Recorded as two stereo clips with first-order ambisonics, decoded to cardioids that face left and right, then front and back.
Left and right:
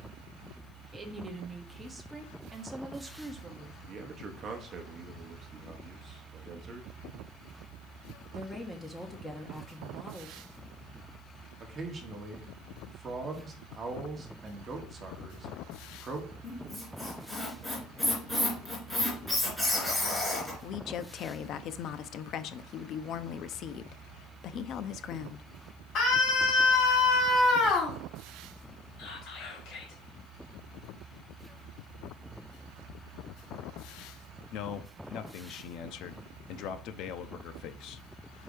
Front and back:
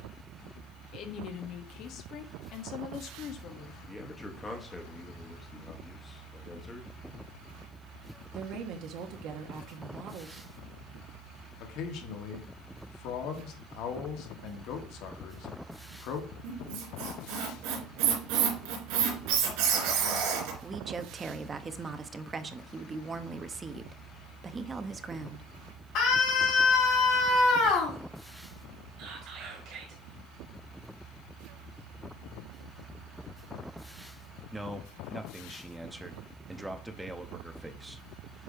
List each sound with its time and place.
0.9 s a woman speaking: 15° right, 1.0 m
3.9 s a man speaking: 65° right, 1.0 m
8.3 s a woman speaking: 170° left, 0.9 m
11.6 s a man speaking: 25° right, 1.4 m
16.4 s a squeak: 175° left, 3 m
20.6 s a woman speaking: 115° left, 0.5 m
25.9 s a scream: 35° left, 4 m
29.0 s whispering: 130° left, 4 m
34.5 s a man speaking: 95° left, 0.7 m